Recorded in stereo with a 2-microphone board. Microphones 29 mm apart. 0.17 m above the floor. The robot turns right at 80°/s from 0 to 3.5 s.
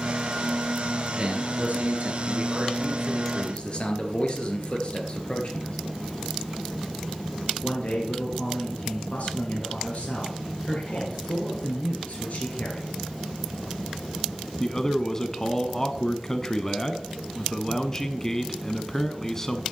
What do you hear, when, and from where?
1.1 s a man speaking: 145° right, 3 m; by 5.8 s 45° left, 3 m
7.6 s a man speaking: 60° left (ahead or behind), 3.5 m
14.6 s a man speaking: 15° left (ahead or behind), 1.1 m